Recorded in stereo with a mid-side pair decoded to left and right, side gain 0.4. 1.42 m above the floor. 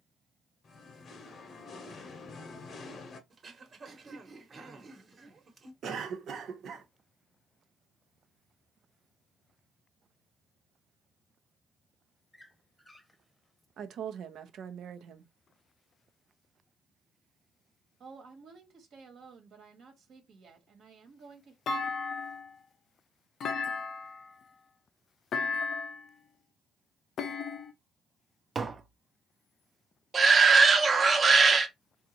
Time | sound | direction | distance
0.6 | singing | 55° left | 0.8 m
3.3 | throat clearing | 45° right | 1.2 m
5.8 | a cough | 65° right | 1.1 m
12.3 | a squeak | 20° left | 0.8 m
13.8 | a woman speaking | 70° right | 0.7 m
18.0 | a woman speaking | 70° right | 1.3 m
21.7 | a clunk | 65° left | 0.5 m
28.6 | tapping | 35° right | 0.5 m
30.1 | a shout | 40° right | 0.9 m